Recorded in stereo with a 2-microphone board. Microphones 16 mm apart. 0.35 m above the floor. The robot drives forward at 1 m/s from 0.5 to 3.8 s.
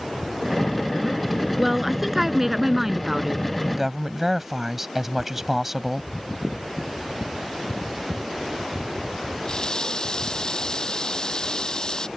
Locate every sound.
1.6 s a woman speaking: 5° right (ahead or behind); by 3.5 s 10° right (ahead or behind)
3.7 s a woman speaking: 10° right (ahead or behind); by 6.1 s 15° right (ahead or behind)
5.2 s tearing paper: 5° right (ahead or behind)
9.4 s a running tap: 45° left (ahead or behind)